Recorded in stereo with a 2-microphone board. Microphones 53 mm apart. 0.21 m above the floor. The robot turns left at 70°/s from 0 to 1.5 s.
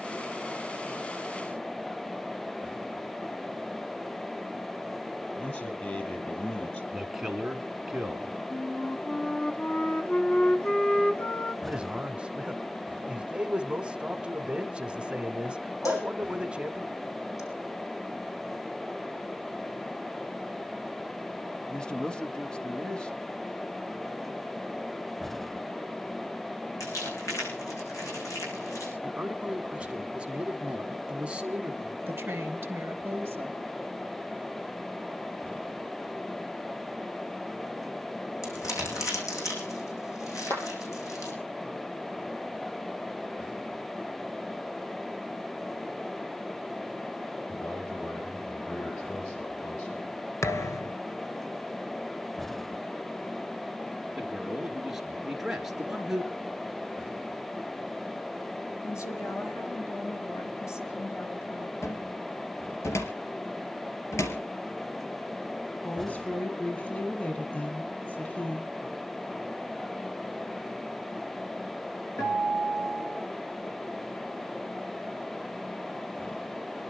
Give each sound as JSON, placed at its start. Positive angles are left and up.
{"t": 5.4, "sound": "a man speaking", "side_deg": 35, "distance_m": 5.0}
{"t": 6.9, "sound": "a man speaking", "side_deg": -5, "distance_m": 2.0}
{"t": 8.5, "sound": "a flute", "side_deg": 20, "distance_m": 0.7}
{"t": 11.6, "sound": "a man speaking", "side_deg": -20, "distance_m": 1.0}
{"t": 15.8, "sound": "a cowbell", "side_deg": 80, "distance_m": 6.5}
{"t": 21.7, "sound": "a man speaking", "side_deg": 15, "distance_m": 1.2}
{"t": 26.8, "sound": "crumpling", "side_deg": 75, "distance_m": 8.5}
{"t": 29.0, "sound": "a man speaking", "side_deg": -20, "distance_m": 1.4}
{"t": 32.1, "sound": "a woman speaking", "side_deg": -35, "distance_m": 3.0}
{"t": 38.4, "sound": "crumpling", "side_deg": 80, "distance_m": 6.0}
{"t": 40.5, "sound": "a clap", "side_deg": 55, "distance_m": 6.0}
{"t": 47.5, "sound": "a man speaking", "side_deg": 45, "distance_m": 8.0}
{"t": 50.4, "sound": "a thud", "side_deg": 65, "distance_m": 0.8}
{"t": 54.2, "sound": "a man speaking", "side_deg": -10, "distance_m": 3.0}
{"t": 58.8, "sound": "a woman speaking", "side_deg": 60, "distance_m": 4.0}
{"t": 61.8, "sound": "a cupboard door", "side_deg": 60, "distance_m": 3.0}
{"t": 65.8, "sound": "a woman speaking", "side_deg": 35, "distance_m": 6.0}
{"t": 72.2, "sound": "a guitar", "side_deg": 85, "distance_m": 8.5}